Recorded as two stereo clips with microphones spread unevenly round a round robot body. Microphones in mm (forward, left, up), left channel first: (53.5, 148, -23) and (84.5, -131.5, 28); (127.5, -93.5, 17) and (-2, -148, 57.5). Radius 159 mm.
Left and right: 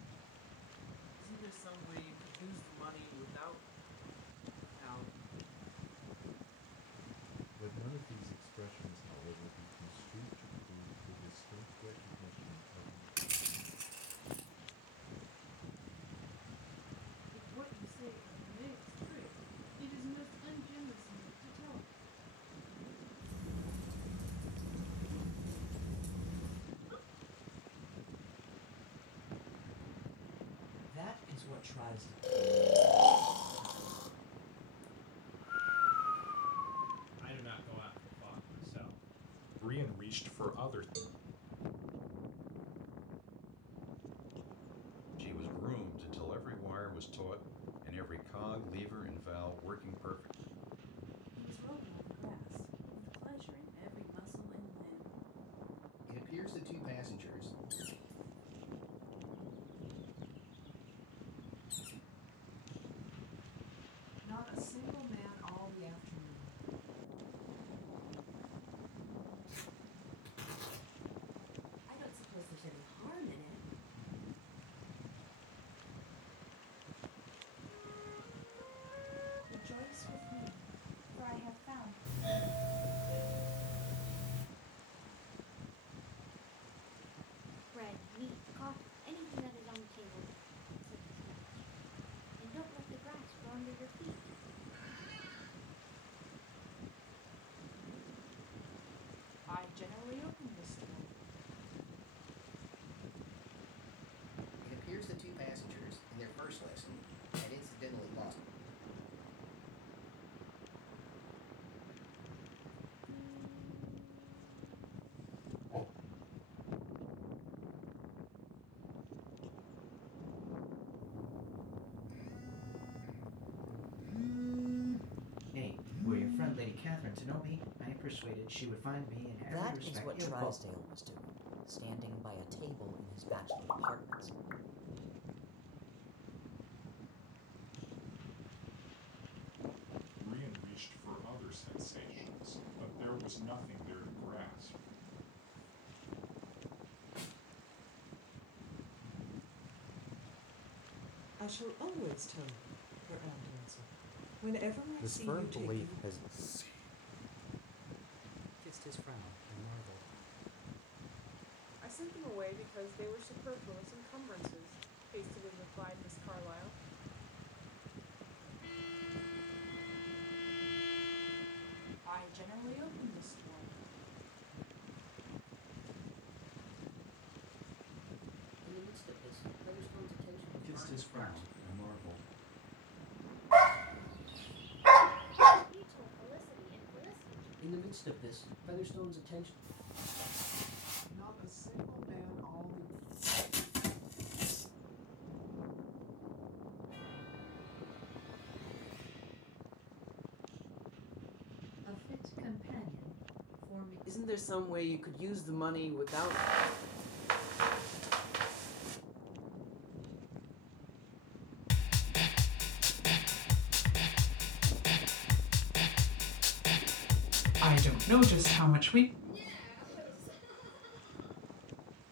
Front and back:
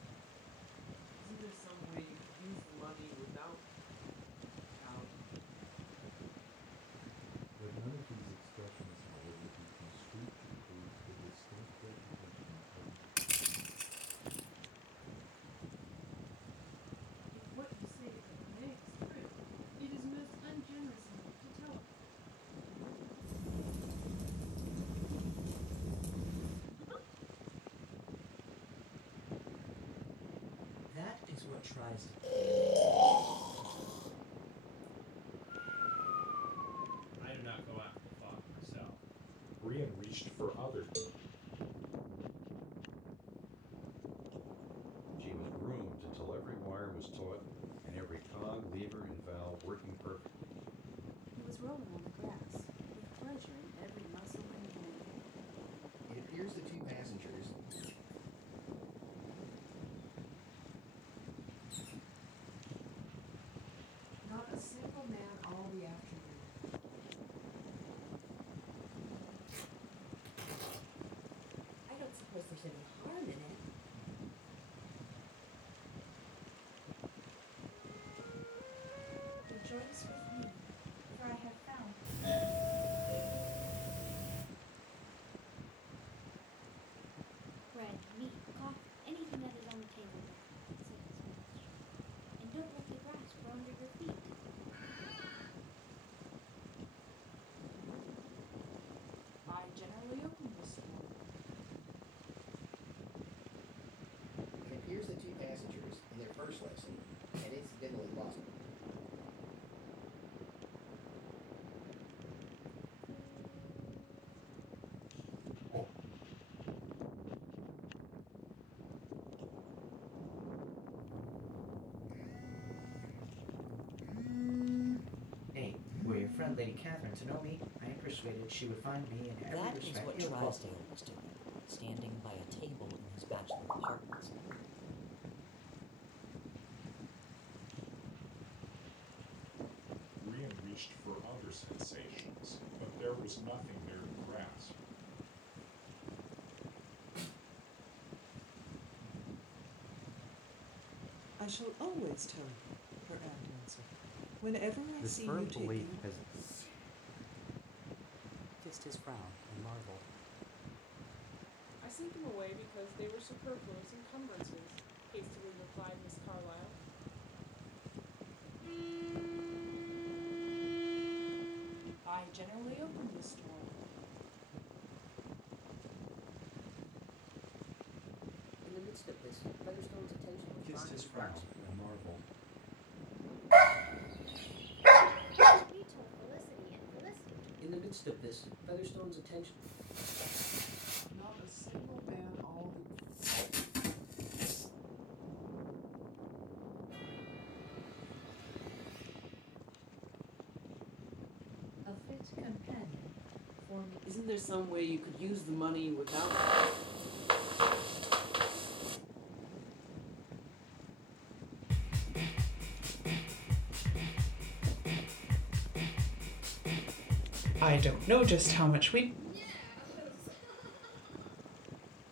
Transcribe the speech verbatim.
Isn't there some way you could use the money without Al? That none of these expressions, however, be construed to prove the distinct recognition of if what you say of the name is true, it is most ungenerous of you to tell us. That is what tries to... I do not go after the thought myself. Brian reached for other things. She was groomed until every wire was taut and every cog, lever, and valve working perfectly. He was rolling on the grass, with pleasure in every muscle and limb. It appears the two passengers... Not a single man all the afternoon. I don't suppose there's any harm in it. Rejoice with me, for I have found. Bread, meat, coffee, anything that is on the table, said his master. And don't let the grass grow under your feet. I generally open this door. It appears the two passengers, in their first lesson, had incidentally lost it. Lady Catherine to know me, I am persuaded she would find me in every that respect. That is what Drysdale was doing, standing by a table in his bachelor apartments. Brian reached for other sensations, but there was nothing there to grasp. I shall always tell you, her aunt answered. Whenever I this see firm you belief taking... has kissed his frown and marveled. I sent them away because they were superfluous encumbrances, hastily replied Miss Carlyle. I generally open this door. In the midst of this, Featherstone's attention was kissed his frown and marveled. In the midst of this, Featherstone's attention. Not a single man all the... A fit companion for me. Isn't there some way you could use the money without... I don't know just how much we...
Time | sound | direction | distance
1.2 | a woman speaking | 140° left | 2.0 m
7.6 | a man speaking | 140° left | 1.1 m
13.2 | crushing | 60° right | 4.5 m
17.3 | a woman speaking | 160° right | 5 m
23.2 | a crack | 115° right | 2.5 m
26.7 | a giggle | 60° right | 4 m
30.9 | a man speaking | 155° right | 5.5 m
32.2 | snoring | 65° left | 1.3 m
37.2 | a man speaking | 155° right | 4 m
39.6 | a man speaking | 80° left | 1.6 m
41.0 | a cowbell | 105° right | 0.9 m
45.2 | a man speaking | 85° left | 1.5 m
51.4 | a woman speaking | 85° right | 3.5 m
56.1 | a man speaking | 160° left | 4 m
57.7 | a bird | 50° left | 1.0 m
64.2 | a woman speaking | 175° left | 5 m
69.5 | tearing paper | 165° right | 5 m
71.9 | a woman speaking | 125° right | 3 m
77.7 | a flute | 155° right | 5 m
79.5 | a woman speaking | 160° right | 3 m
82.0 | a doorbell | 135° right | 2 m
87.7 | a woman speaking | 175° left | 1.2 m
94.7 | a squeak | 50° right | 2 m
99.5 | a woman speaking | 150° left | 1.2 m
104.6 | a man speaking | 130° left | 2 m
107.3 | a snare drum | 145° left | 0.5 m
113.1 | a guitar | 40° right | 2 m
115.7 | a whoosh | 175° right | 1.6 m
121.0 | a phone buzzing | 20° left | 3 m
125.5 | a man speaking | 155° right | 4.5 m
129.5 | a man speaking | straight ahead | 1.3 m
133.3 | a pop | 110° left | 0.9 m
140.2 | a man speaking | 140° right | 4 m
147.2 | a snare drum | 160° right | 5.5 m
151.4 | a woman speaking | 150° right | 1.1 m
155.0 | a man speaking | 65° left | 0.8 m
156.3 | whispering | 80° left | 1.2 m
158.5 | a man speaking | 85° right | 0.8 m
161.8 | a woman speaking | 5° left | 1.2 m
168.6 | a violin | 90° left | 1.3 m
172.1 | a woman speaking | 105° right | 2.5 m
178.7 | a man speaking | 35° right | 2.5 m
180.5 | a man speaking | straight behind | 4 m
183.5 | a dog barking | 130° right | 1.2 m
185.7 | a woman speaking | 160° right | 1.3 m
187.6 | a man speaking | 165° right | 2.5 m
189.6 | crumpling | 155° right | 5 m
191.1 | a woman speaking | 120° right | 3 m
192.9 | tape being pulled | 30° left | 1.8 m
196.9 | a chime | 160° right | 5 m
201.8 | a woman speaking | 145° right | 3 m
204.1 | a woman speaking | 150° left | 0.9 m
206.1 | a crack | 95° right | 0.8 m
211.7 | a snare drum | 120° left | 0.6 m
217.6 | a woman speaking | 120° right | 1.9 m
219.1 | laughter | 155° right | 5.5 m